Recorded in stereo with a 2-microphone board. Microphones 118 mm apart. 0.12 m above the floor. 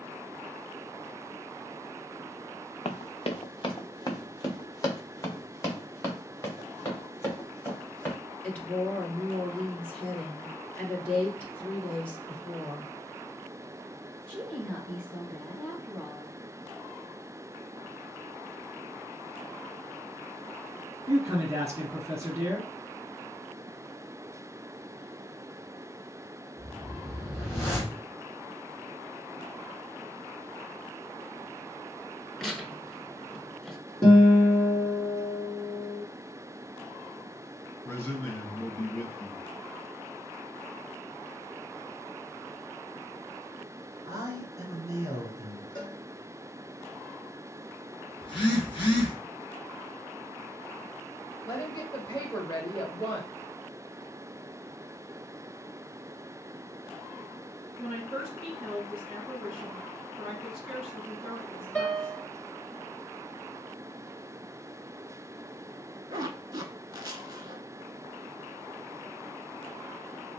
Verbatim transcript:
It bore a New Orleans heading and a date three days before. She may not be so bad after all. You couldn't ask him, Professor dear. President will be with you. I am a male. Let him get the paper ready at one. When I first beheld this apparition, for I could scarcely do darkness thus.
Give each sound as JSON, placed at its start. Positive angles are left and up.
{"t": 2.9, "sound": "running footsteps", "side_deg": 60, "distance_m": 0.8}
{"t": 8.4, "sound": "a woman speaking", "side_deg": 10, "distance_m": 1.4}
{"t": 14.3, "sound": "a woman speaking", "side_deg": 5, "distance_m": 2.5}
{"t": 21.1, "sound": "a man speaking", "side_deg": -25, "distance_m": 1.5}
{"t": 26.6, "sound": "a whoosh", "side_deg": 25, "distance_m": 2.5}
{"t": 32.4, "sound": "tearing paper", "side_deg": 5, "distance_m": 1.2}
{"t": 34.0, "sound": "a guitar", "side_deg": 5, "distance_m": 1.5}
{"t": 37.9, "sound": "a man speaking", "side_deg": 25, "distance_m": 1.7}
{"t": 44.1, "sound": "a man speaking", "side_deg": -30, "distance_m": 1.2}
{"t": 45.8, "sound": "a cowbell", "side_deg": 40, "distance_m": 2.0}
{"t": 48.2, "sound": "a phone buzzing", "side_deg": 40, "distance_m": 1.8}
{"t": 51.5, "sound": "a woman speaking", "side_deg": 25, "distance_m": 1.5}
{"t": 57.8, "sound": "a woman speaking", "side_deg": 0, "distance_m": 2.5}
{"t": 61.8, "sound": "a piano", "side_deg": 10, "distance_m": 0.9}
{"t": 66.1, "sound": "a zipper", "side_deg": -35, "distance_m": 0.5}